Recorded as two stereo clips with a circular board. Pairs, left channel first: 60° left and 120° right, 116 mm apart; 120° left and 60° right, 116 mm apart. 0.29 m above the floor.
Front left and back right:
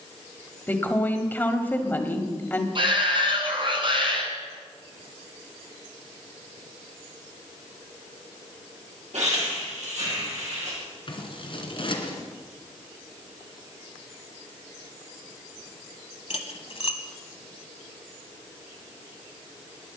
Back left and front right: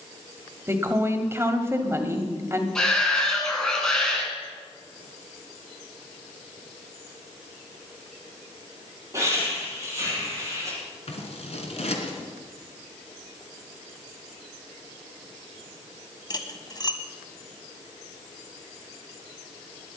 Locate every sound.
0.7 s a woman speaking: 5° right, 1.6 m
2.8 s a shout: 155° right, 3 m
9.1 s laughter: 125° right, 8 m
11.1 s scissors: 100° left, 2.5 m
16.3 s cutlery clinking: 70° left, 1.4 m